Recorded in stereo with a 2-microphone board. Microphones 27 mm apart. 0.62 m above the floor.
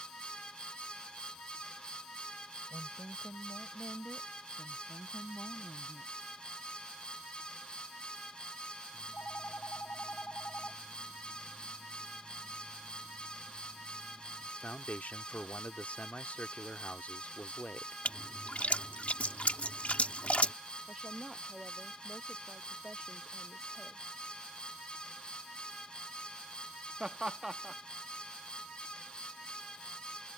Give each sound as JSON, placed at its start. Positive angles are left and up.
{"t": 2.7, "sound": "a woman speaking", "side_deg": 45}
{"t": 8.9, "sound": "a phone ringing", "side_deg": 85}
{"t": 14.6, "sound": "a man speaking", "side_deg": 60}
{"t": 18.1, "sound": "a splash", "side_deg": 55}
{"t": 20.9, "sound": "a woman speaking", "side_deg": -20}
{"t": 27.0, "sound": "laughter", "side_deg": -20}